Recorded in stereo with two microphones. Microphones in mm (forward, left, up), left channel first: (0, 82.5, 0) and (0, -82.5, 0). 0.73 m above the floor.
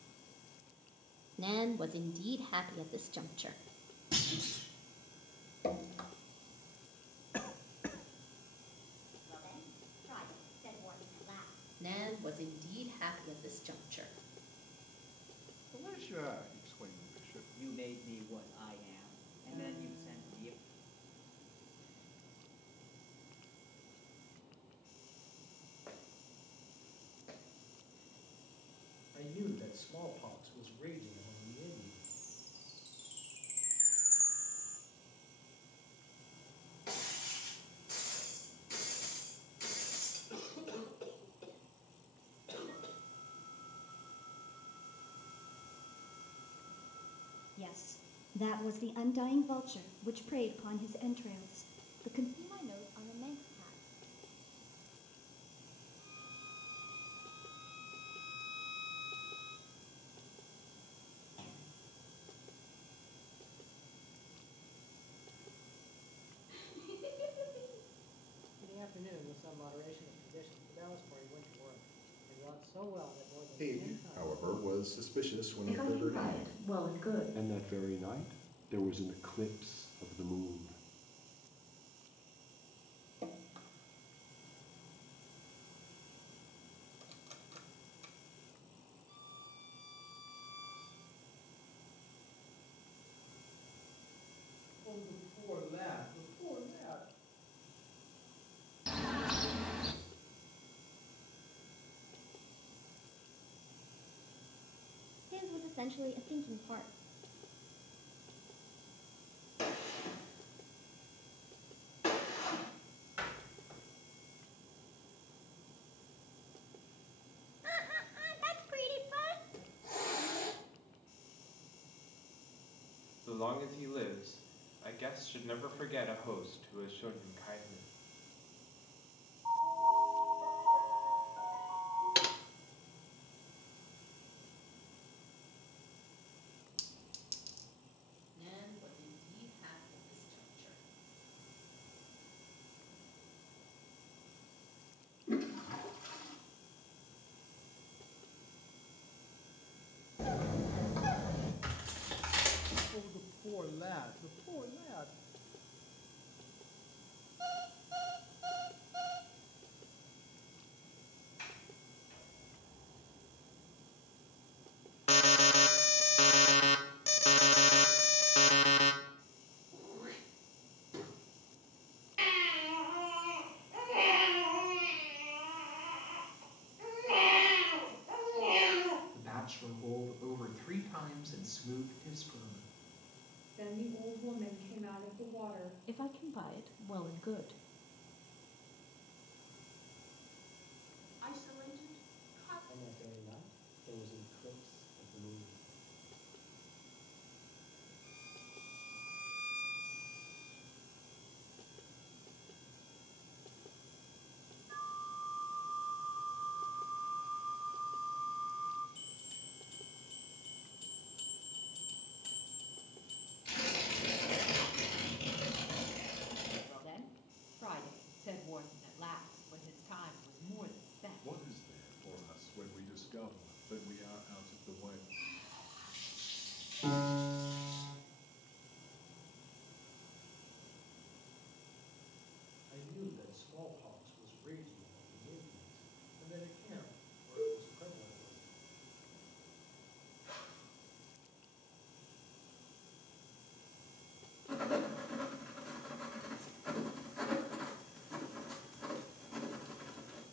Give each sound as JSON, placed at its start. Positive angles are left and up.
{"t": 1.4, "sound": "a woman speaking", "side_deg": -30, "distance_m": 0.5}
{"t": 4.1, "sound": "a clunk", "side_deg": -30, "distance_m": 1.9}
{"t": 5.6, "sound": "dripping", "side_deg": 65, "distance_m": 0.8}
{"t": 7.3, "sound": "a cough", "side_deg": 10, "distance_m": 0.6}
{"t": 9.3, "sound": "a woman speaking", "side_deg": 50, "distance_m": 2.5}
{"t": 11.8, "sound": "a woman speaking", "side_deg": -55, "distance_m": 1.0}
{"t": 15.7, "sound": "a man speaking", "side_deg": 0, "distance_m": 0.7}
{"t": 17.6, "sound": "a man speaking", "side_deg": 15, "distance_m": 1.0}
{"t": 19.5, "sound": "a piano", "side_deg": -50, "distance_m": 2.0}
{"t": 25.9, "sound": "footsteps", "side_deg": 5, "distance_m": 2.5}
{"t": 29.1, "sound": "a man speaking", "side_deg": 55, "distance_m": 1.5}
{"t": 32.0, "sound": "a chime", "side_deg": 40, "distance_m": 0.7}
{"t": 36.9, "sound": "breaking glass", "side_deg": 80, "distance_m": 2.5}
{"t": 40.3, "sound": "a cough", "side_deg": 45, "distance_m": 1.6}
{"t": 42.7, "sound": "a flute", "side_deg": -60, "distance_m": 1.1}
{"t": 47.6, "sound": "a woman speaking", "side_deg": 40, "distance_m": 0.5}
{"t": 52.4, "sound": "a woman speaking", "side_deg": -30, "distance_m": 0.6}
{"t": 56.0, "sound": "a violin", "side_deg": -30, "distance_m": 0.9}
{"t": 61.4, "sound": "a clunk", "side_deg": 45, "distance_m": 1.4}
{"t": 66.5, "sound": "laughter", "side_deg": 70, "distance_m": 4.5}
{"t": 68.6, "sound": "a man speaking", "side_deg": -35, "distance_m": 0.9}
{"t": 73.6, "sound": "a man speaking", "side_deg": -55, "distance_m": 0.9}
{"t": 75.7, "sound": "a woman speaking", "side_deg": 20, "distance_m": 3.0}
{"t": 77.3, "sound": "a man speaking", "side_deg": -10, "distance_m": 0.6}
{"t": 83.2, "sound": "dripping", "side_deg": -40, "distance_m": 0.7}
{"t": 89.1, "sound": "a violin", "side_deg": 75, "distance_m": 3.0}
{"t": 94.8, "sound": "a man speaking", "side_deg": 80, "distance_m": 4.5}
{"t": 98.9, "sound": "a bird", "side_deg": -5, "distance_m": 1.0}
{"t": 105.3, "sound": "a woman speaking", "side_deg": -40, "distance_m": 0.5}
{"t": 109.6, "sound": "a gunshot", "side_deg": 45, "distance_m": 1.3}
{"t": 113.2, "sound": "a door slam", "side_deg": -10, "distance_m": 3.0}
{"t": 117.6, "sound": "laughter", "side_deg": -10, "distance_m": 0.5}
{"t": 119.5, "sound": "a hiss", "side_deg": 60, "distance_m": 1.1}
{"t": 123.3, "sound": "a man speaking", "side_deg": 35, "distance_m": 1.3}
{"t": 129.4, "sound": "a piano", "side_deg": -20, "distance_m": 1.5}
{"t": 132.2, "sound": "typing on a keyboard", "side_deg": 75, "distance_m": 0.7}
{"t": 136.8, "sound": "a clink", "side_deg": -40, "distance_m": 0.6}
{"t": 138.3, "sound": "a woman speaking", "side_deg": -35, "distance_m": 4.0}
{"t": 145.3, "sound": "a toilet flushing", "side_deg": 50, "distance_m": 1.3}
{"t": 150.2, "sound": "a bird", "side_deg": 40, "distance_m": 1.2}
{"t": 151.6, "sound": "tearing paper", "side_deg": -15, "distance_m": 2.5}
{"t": 152.9, "sound": "a man speaking", "side_deg": 25, "distance_m": 0.6}
{"t": 157.4, "sound": "an alarm clock", "side_deg": -20, "distance_m": 0.5}
{"t": 161.4, "sound": "a sliding door", "side_deg": 70, "distance_m": 3.0}
{"t": 165.1, "sound": "an alarm", "side_deg": 40, "distance_m": 0.6}
{"t": 169.7, "sound": "throat clearing", "side_deg": -20, "distance_m": 1.6}
{"t": 172.2, "sound": "a baby crying", "side_deg": -60, "distance_m": 3.5}
{"t": 179.1, "sound": "a woman speaking", "side_deg": -5, "distance_m": 1.9}
{"t": 183.6, "sound": "a woman speaking", "side_deg": -75, "distance_m": 3.5}
{"t": 185.9, "sound": "a woman speaking", "side_deg": 30, "distance_m": 0.7}
{"t": 191.2, "sound": "a woman speaking", "side_deg": -75, "distance_m": 2.0}
{"t": 192.7, "sound": "a man speaking", "side_deg": 45, "distance_m": 3.0}
{"t": 198.0, "sound": "a violin", "side_deg": -35, "distance_m": 2.0}
{"t": 204.7, "sound": "a flute", "side_deg": 65, "distance_m": 1.2}
{"t": 208.9, "sound": "a bell", "side_deg": -5, "distance_m": 3.0}
{"t": 213.4, "sound": "tearing paper", "side_deg": 65, "distance_m": 2.0}
{"t": 216.7, "sound": "a woman speaking", "side_deg": 40, "distance_m": 1.0}
{"t": 221.2, "sound": "a man speaking", "side_deg": 20, "distance_m": 1.1}
{"t": 225.1, "sound": "a running tap", "side_deg": -40, "distance_m": 5.0}
{"t": 226.8, "sound": "a piano", "side_deg": -15, "distance_m": 3.5}
{"t": 232.7, "sound": "a man speaking", "side_deg": -25, "distance_m": 3.0}
{"t": 237.4, "sound": "a cowbell", "side_deg": 65, "distance_m": 2.5}
{"t": 240.2, "sound": "breathing", "side_deg": 70, "distance_m": 2.5}
{"t": 244.5, "sound": "writing", "side_deg": 0, "distance_m": 1.6}